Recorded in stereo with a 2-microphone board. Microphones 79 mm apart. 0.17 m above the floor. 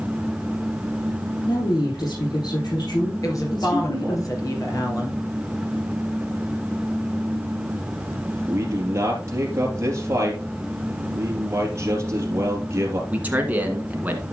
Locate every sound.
1.5 s a woman speaking: 65° left (ahead or behind), 5 m
3.2 s a woman speaking: 50° left (ahead or behind), 3.5 m
8.3 s a man speaking: 35° right (ahead or behind), 3 m
13.1 s a man speaking: 20° right (ahead or behind), 1.8 m